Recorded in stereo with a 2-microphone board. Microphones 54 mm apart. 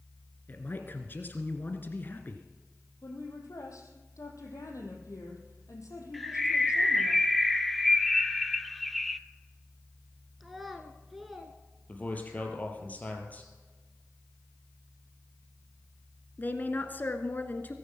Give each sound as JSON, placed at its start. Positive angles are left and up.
{"t": 0.5, "sound": "a man speaking", "side_deg": 40, "distance_m": 1.7}
{"t": 3.0, "sound": "a woman speaking", "side_deg": 75, "distance_m": 4.0}
{"t": 6.1, "sound": "a bird", "side_deg": 5, "distance_m": 0.7}
{"t": 10.4, "sound": "a child speaking", "side_deg": -5, "distance_m": 1.0}
{"t": 11.9, "sound": "a man speaking", "side_deg": 30, "distance_m": 3.0}
{"t": 16.4, "sound": "a woman speaking", "side_deg": 35, "distance_m": 1.6}